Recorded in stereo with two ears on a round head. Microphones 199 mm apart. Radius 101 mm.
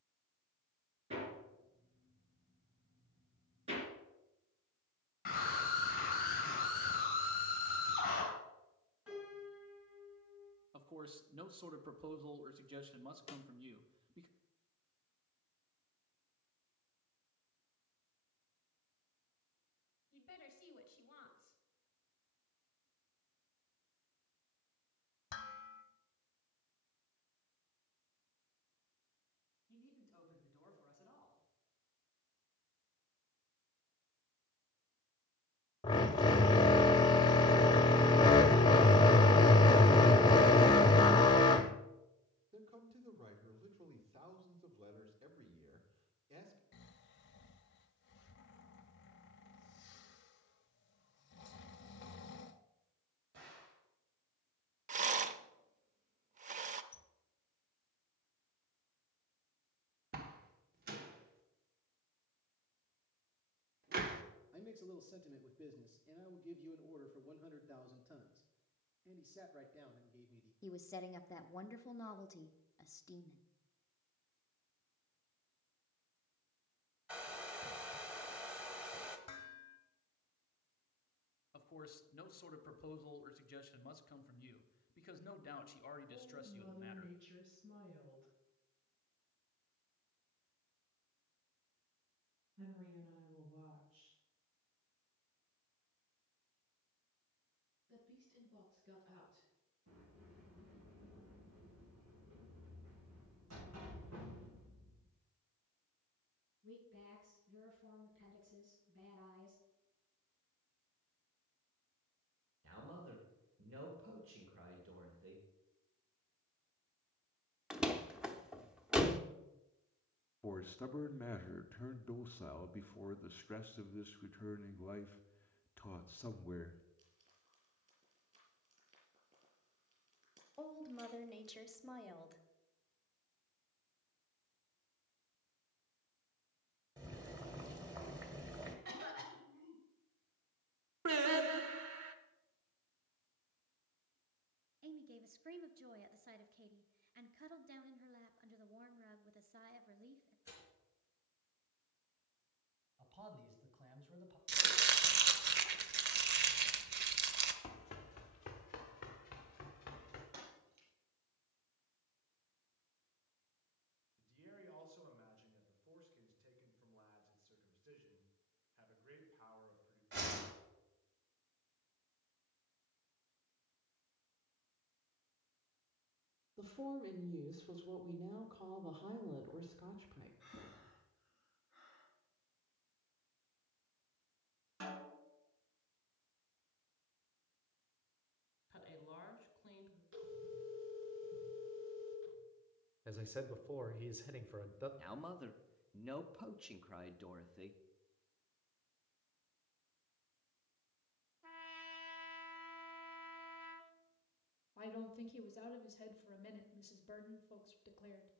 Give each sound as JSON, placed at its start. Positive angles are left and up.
{"t": 1.1, "sound": "hammering", "side_deg": -25, "distance_m": 3.5}
{"t": 5.2, "sound": "a scream", "side_deg": 40, "distance_m": 3.0}
{"t": 9.1, "sound": "a piano", "side_deg": -5, "distance_m": 7.0}
{"t": 10.7, "sound": "a man speaking", "side_deg": -25, "distance_m": 0.8}
{"t": 13.3, "sound": "a snare drum", "side_deg": 25, "distance_m": 0.5}
{"t": 20.1, "sound": "a woman speaking", "side_deg": 40, "distance_m": 2.5}
{"t": 25.3, "sound": "dishes clattering", "side_deg": 55, "distance_m": 0.8}
{"t": 29.7, "sound": "a man speaking", "side_deg": 10, "distance_m": 4.0}
{"t": 35.8, "sound": "a drill", "side_deg": 20, "distance_m": 0.7}
{"t": 42.5, "sound": "a man speaking", "side_deg": -30, "distance_m": 1.4}
{"t": 46.7, "sound": "snoring", "side_deg": 50, "distance_m": 0.6}
{"t": 53.3, "sound": "a gunshot", "side_deg": -55, "distance_m": 3.0}
{"t": 54.9, "sound": "a rattle", "side_deg": -35, "distance_m": 0.5}
{"t": 56.9, "sound": "a squeak", "side_deg": 10, "distance_m": 0.8}
{"t": 60.1, "sound": "a door slam", "side_deg": -40, "distance_m": 1.1}
{"t": 64.5, "sound": "a man speaking", "side_deg": -10, "distance_m": 1.0}
{"t": 70.6, "sound": "a woman speaking", "side_deg": 15, "distance_m": 0.8}
{"t": 77.1, "sound": "a hair dryer", "side_deg": -5, "distance_m": 1.1}
{"t": 79.3, "sound": "dishes clattering", "side_deg": 25, "distance_m": 1.8}
{"t": 81.5, "sound": "a man speaking", "side_deg": 45, "distance_m": 0.9}
{"t": 86.1, "sound": "a woman speaking", "side_deg": -55, "distance_m": 7.0}
{"t": 92.6, "sound": "a woman speaking", "side_deg": -75, "distance_m": 6.0}
{"t": 97.9, "sound": "a woman speaking", "side_deg": -50, "distance_m": 7.0}
{"t": 99.9, "sound": "a sliding door", "side_deg": -65, "distance_m": 6.5}
{"t": 106.6, "sound": "a woman speaking", "side_deg": -55, "distance_m": 7.0}
{"t": 112.6, "sound": "a man speaking", "side_deg": -60, "distance_m": 2.0}
{"t": 117.7, "sound": "a door slam", "side_deg": -5, "distance_m": 0.8}
{"t": 120.4, "sound": "a man speaking", "side_deg": 10, "distance_m": 0.7}
{"t": 127.0, "sound": "frying", "side_deg": -35, "distance_m": 4.0}
{"t": 130.6, "sound": "a woman speaking", "side_deg": 0, "distance_m": 1.2}
{"t": 137.0, "sound": "boiling", "side_deg": -15, "distance_m": 1.5}
{"t": 138.8, "sound": "a cough", "side_deg": -45, "distance_m": 2.5}
{"t": 141.1, "sound": "singing", "side_deg": -70, "distance_m": 0.9}
{"t": 144.8, "sound": "a woman speaking", "side_deg": -40, "distance_m": 0.8}
{"t": 150.4, "sound": "tearing paper", "side_deg": -10, "distance_m": 4.5}
{"t": 153.0, "sound": "a man speaking", "side_deg": -30, "distance_m": 2.5}
{"t": 154.5, "sound": "chopping", "side_deg": -45, "distance_m": 0.7}
{"t": 157.6, "sound": "running footsteps", "side_deg": 25, "distance_m": 1.4}
{"t": 160.3, "sound": "breaking glass", "side_deg": -50, "distance_m": 5.0}
{"t": 164.2, "sound": "a man speaking", "side_deg": -60, "distance_m": 2.5}
{"t": 170.1, "sound": "a whoosh", "side_deg": -50, "distance_m": 2.5}
{"t": 176.6, "sound": "a woman speaking", "side_deg": -25, "distance_m": 1.2}
{"t": 180.4, "sound": "breathing", "side_deg": 0, "distance_m": 4.0}
{"t": 184.8, "sound": "a snare drum", "side_deg": -80, "distance_m": 7.0}
{"t": 188.7, "sound": "a woman speaking", "side_deg": 50, "distance_m": 1.9}
{"t": 190.1, "sound": "a phone ringing", "side_deg": -65, "distance_m": 6.0}
{"t": 193.1, "sound": "a man speaking", "side_deg": -10, "distance_m": 1.1}
{"t": 195.0, "sound": "a man speaking", "side_deg": -5, "distance_m": 0.6}
{"t": 201.4, "sound": "a trumpet", "side_deg": -10, "distance_m": 1.1}
{"t": 204.8, "sound": "a woman speaking", "side_deg": 30, "distance_m": 1.1}